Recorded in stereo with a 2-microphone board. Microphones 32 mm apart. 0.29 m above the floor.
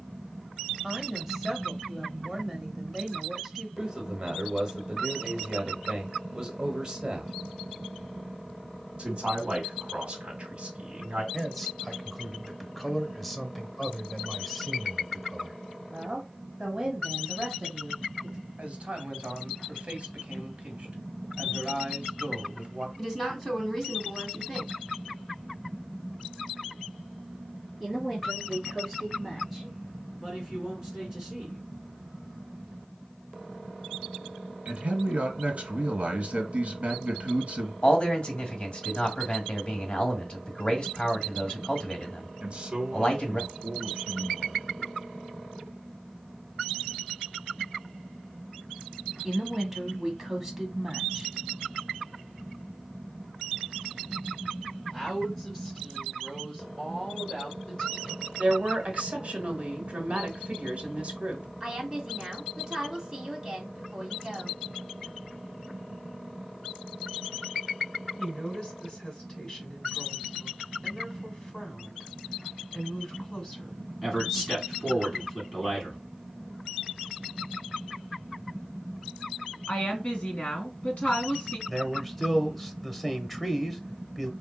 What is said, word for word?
I know several who have more money than they know what to do. The truth of the matter was that the new Asiatic Bank was overstaffed. Since I like cross-country skiing, I... Hence, I concluded that the color is something other than my seeing of the color. Well, so is then the rest of you. As time went on, her face became pinched, and her eyes dull with what... It is not so unreasonable as you think. In the winter, we coasted much. But if you won't stay to sea... And Henriot next realized that these magnitudes of... All their insignificance did not prevent their being an element of the greatest power to those who cultivated them. And so alike in... whole of human life. In the winter, we coasted much. Clouds of steam rose all about the team. There were exceptionally dramatic figures in this group. I am busy now, but I will see you again before you go. He noticed this hesitation in Brom's look, and therefore frowned, and moved closer. Everett stepped forward and flipped a lighter. I am busy now, but I will see... There were still the same trees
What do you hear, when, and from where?
0.8 s a woman speaking: 5° right (ahead or behind), 1.0 m
3.8 s a man speaking: 25° right (ahead or behind), 1.1 m
9.0 s a man speaking: 30° right (ahead or behind), 1.6 m
11.3 s a man speaking: centre (ahead or behind), 0.9 m
15.9 s a woman speaking: 20° right (ahead or behind), 1.3 m
18.6 s a man speaking: 40° right (ahead or behind), 1.8 m
23.0 s a woman speaking: 5° left (ahead or behind), 2.5 m
27.8 s a woman speaking: 5° right (ahead or behind), 2.5 m
30.2 s a man speaking: 10° right (ahead or behind), 2.5 m
34.6 s a man speaking: 45° right (ahead or behind), 1.3 m
37.8 s a man speaking: 30° left (ahead or behind), 1.5 m
42.4 s a man speaking: 35° right (ahead or behind), 1.3 m
49.2 s a woman speaking: 10° right (ahead or behind), 1.6 m
54.9 s a woman speaking: 20° left (ahead or behind), 3 m
58.4 s a woman speaking: 40° right (ahead or behind), 1.6 m
61.6 s a woman speaking: 15° right (ahead or behind), 2 m
68.2 s a woman speaking: 20° left (ahead or behind), 2 m
74.0 s a man speaking: 5° left (ahead or behind), 3 m
79.7 s a woman speaking: 40° left (ahead or behind), 2 m
81.7 s a man speaking: 5° left (ahead or behind), 0.9 m